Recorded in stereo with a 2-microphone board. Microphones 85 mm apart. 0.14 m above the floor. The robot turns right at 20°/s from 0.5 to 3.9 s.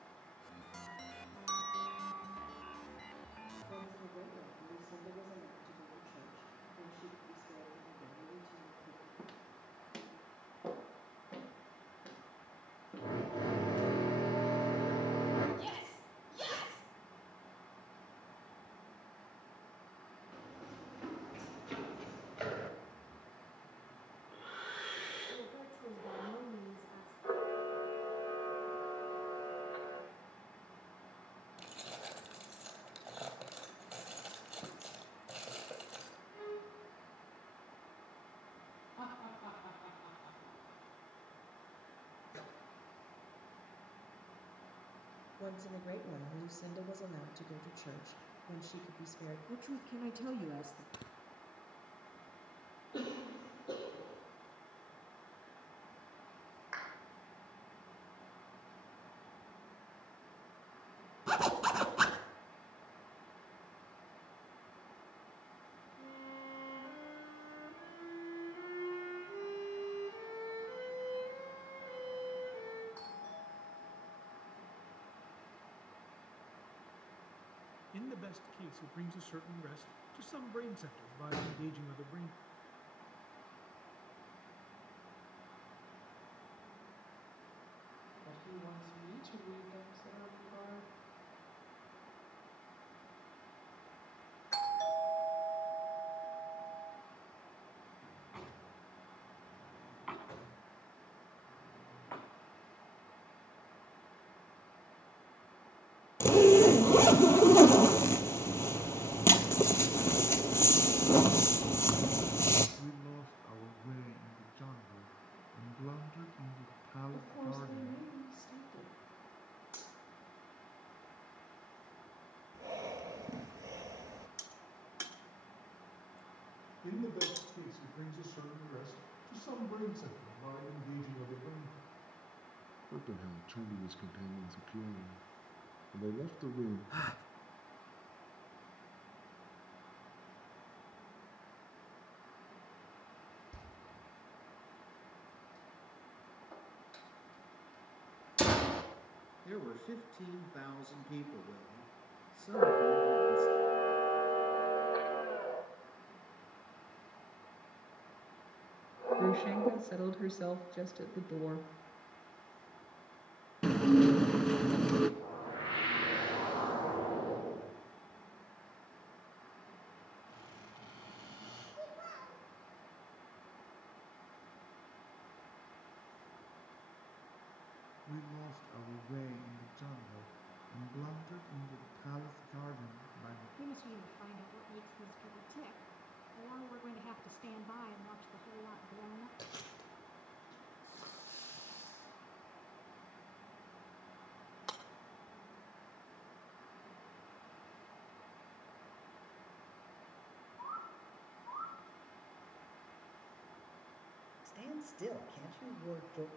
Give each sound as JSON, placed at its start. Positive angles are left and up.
{"t": 1.5, "sound": "a clink", "side_deg": -40, "distance_m": 0.8}
{"t": 3.7, "sound": "a woman speaking", "side_deg": -10, "distance_m": 3.5}
{"t": 9.2, "sound": "footsteps", "side_deg": -5, "distance_m": 2.0}
{"t": 13.0, "sound": "a drill", "side_deg": 50, "distance_m": 8.5}
{"t": 15.6, "sound": "a shout", "side_deg": 5, "distance_m": 5.0}
{"t": 20.3, "sound": "running footsteps", "side_deg": -10, "distance_m": 4.5}
{"t": 22.8, "sound": "breathing", "side_deg": 15, "distance_m": 6.0}
{"t": 25.3, "sound": "a woman speaking", "side_deg": 70, "distance_m": 6.0}
{"t": 27.2, "sound": "a camera shutter", "side_deg": 50, "distance_m": 6.5}
{"t": 31.6, "sound": "keys jangling", "side_deg": -5, "distance_m": 3.0}
{"t": 36.3, "sound": "a violin", "side_deg": 25, "distance_m": 7.5}
{"t": 39.0, "sound": "laughter", "side_deg": 50, "distance_m": 4.5}
{"t": 42.3, "sound": "a microwave", "side_deg": 35, "distance_m": 2.5}
{"t": 45.4, "sound": "a woman speaking", "side_deg": 45, "distance_m": 2.5}
{"t": 49.5, "sound": "a woman speaking", "side_deg": -25, "distance_m": 1.5}
{"t": 50.9, "sound": "snoring", "side_deg": 65, "distance_m": 1.2}
{"t": 52.9, "sound": "a cough", "side_deg": 55, "distance_m": 3.5}
{"t": 56.7, "sound": "a clap", "side_deg": -15, "distance_m": 5.5}
{"t": 61.3, "sound": "a zipper", "side_deg": -5, "distance_m": 1.6}
{"t": 66.0, "sound": "a violin", "side_deg": 45, "distance_m": 9.0}
{"t": 73.0, "sound": "a doorbell", "side_deg": 20, "distance_m": 7.5}
{"t": 77.9, "sound": "a man speaking", "side_deg": 10, "distance_m": 1.4}
{"t": 81.3, "sound": "a gunshot", "side_deg": 45, "distance_m": 2.5}
{"t": 88.2, "sound": "a woman speaking", "side_deg": 65, "distance_m": 5.0}
{"t": 94.5, "sound": "a doorbell", "side_deg": 35, "distance_m": 2.5}
{"t": 98.0, "sound": "a drawer", "side_deg": 0, "distance_m": 5.0}
{"t": 100.3, "sound": "a drawer", "side_deg": 30, "distance_m": 2.5}
{"t": 106.2, "sound": "a zipper", "side_deg": 30, "distance_m": 0.8}
{"t": 112.8, "sound": "a man speaking", "side_deg": 25, "distance_m": 1.2}
{"t": 117.1, "sound": "a woman speaking", "side_deg": 60, "distance_m": 5.0}
{"t": 119.7, "sound": "a dropped coin", "side_deg": -20, "distance_m": 6.5}
{"t": 122.5, "sound": "breathing", "side_deg": -40, "distance_m": 1.1}
{"t": 124.4, "sound": "a crack", "side_deg": -30, "distance_m": 1.6}
{"t": 126.8, "sound": "a man speaking", "side_deg": 60, "distance_m": 7.0}
{"t": 132.9, "sound": "a man speaking", "side_deg": -15, "distance_m": 1.3}
{"t": 136.9, "sound": "a gasp", "side_deg": 35, "distance_m": 0.5}
{"t": 143.5, "sound": "a door slam", "side_deg": 15, "distance_m": 3.5}
{"t": 149.4, "sound": "a man speaking", "side_deg": 10, "distance_m": 2.0}
{"t": 152.5, "sound": "a camera shutter", "side_deg": 45, "distance_m": 2.5}
{"t": 159.2, "sound": "a woman speaking", "side_deg": 5, "distance_m": 2.0}
{"t": 163.6, "sound": "dishes clattering", "side_deg": 5, "distance_m": 1.0}
{"t": 165.2, "sound": "a whoosh", "side_deg": 80, "distance_m": 7.0}
{"t": 170.3, "sound": "a squeak", "side_deg": 45, "distance_m": 10.0}
{"t": 171.8, "sound": "a child speaking", "side_deg": 10, "distance_m": 7.0}
{"t": 178.1, "sound": "a man speaking", "side_deg": 40, "distance_m": 1.8}
{"t": 183.6, "sound": "a woman speaking", "side_deg": 20, "distance_m": 1.2}
{"t": 189.4, "sound": "chewing", "side_deg": 55, "distance_m": 4.0}
{"t": 190.8, "sound": "a hiss", "side_deg": 30, "distance_m": 1.3}
{"t": 194.7, "sound": "breaking glass", "side_deg": 0, "distance_m": 1.5}
{"t": 200.6, "sound": "a bird", "side_deg": 30, "distance_m": 2.0}
{"t": 204.4, "sound": "a man speaking", "side_deg": -10, "distance_m": 2.5}